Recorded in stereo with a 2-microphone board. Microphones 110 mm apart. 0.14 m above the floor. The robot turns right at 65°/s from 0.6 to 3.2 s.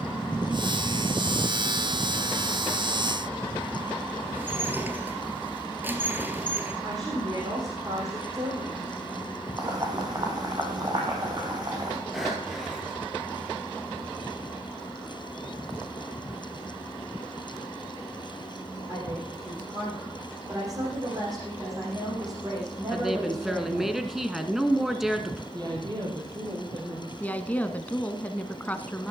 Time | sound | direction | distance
4.3 | dishes clattering | 20° right (ahead or behind) | 1.8 m
6.8 | a woman speaking | 35° right (ahead or behind) | 7 m
9.6 | boiling | 40° right (ahead or behind) | 3 m
12.1 | breathing | centre (ahead or behind) | 2.5 m
18.9 | a woman speaking | 35° right (ahead or behind) | 7.5 m
22.9 | a woman speaking | 5° right (ahead or behind) | 1.3 m
25.5 | a woman speaking | 40° right (ahead or behind) | 5 m
27.2 | a woman speaking | 15° left (ahead or behind) | 1.0 m